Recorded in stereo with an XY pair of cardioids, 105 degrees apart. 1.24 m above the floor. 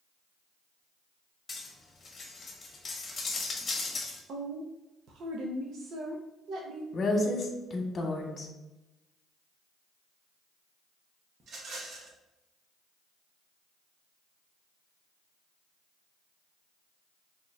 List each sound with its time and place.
1.5 s cutlery clinking: 35° left, 1.1 m
4.3 s a woman speaking: 65° right, 0.7 m
6.9 s a woman speaking: 40° left, 1.2 m
11.4 s a rattle: 55° right, 1.0 m